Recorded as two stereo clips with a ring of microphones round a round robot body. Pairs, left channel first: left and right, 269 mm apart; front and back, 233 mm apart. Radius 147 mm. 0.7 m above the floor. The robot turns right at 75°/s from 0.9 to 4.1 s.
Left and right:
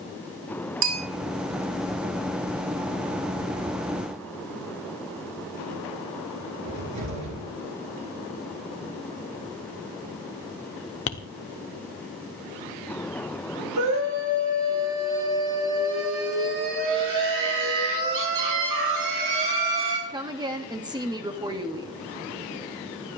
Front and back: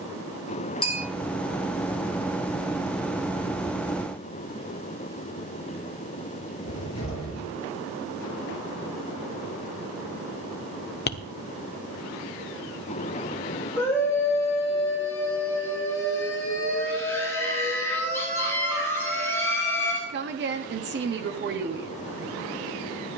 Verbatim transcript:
Come again and see me before you leave.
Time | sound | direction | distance
0.8 | a bell | 70° right | 6 m
6.7 | a cupboard door | 70° right | 6.5 m
11.1 | tapping | 45° left | 1.2 m
13.8 | a scream | 80° right | 4.5 m
20.1 | a woman speaking | 160° right | 1.4 m